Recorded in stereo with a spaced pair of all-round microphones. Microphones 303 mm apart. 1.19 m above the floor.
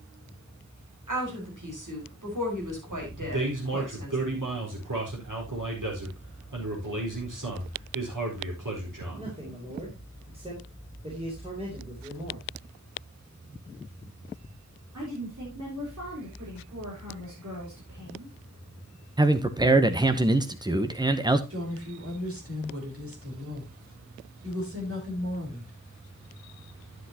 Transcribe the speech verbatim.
out of the pea soup before he was quite dead. Day's march of thirty miles across an alkali desert under a blazing sun is hardly a pleasure, John. Nothing, my lord, except that he is tormented with remorse. I didn't think men were fond of putting poor, harmless girls to pain. Having prepared at Hampton Institute and else... John, if you understand what it is to love, you will say nothing more of it.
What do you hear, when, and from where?
1.1 s a woman speaking: 75° right (ahead or behind), 4.5 m
3.2 s a man speaking: 85° right, 4.5 m
9.2 s a man speaking: 20° right (ahead or behind), 3.5 m
14.9 s a woman speaking: 65° right (ahead or behind), 4.5 m
19.2 s a man speaking: 15° right (ahead or behind), 0.8 m
21.5 s a woman speaking: 45° right (ahead or behind), 4 m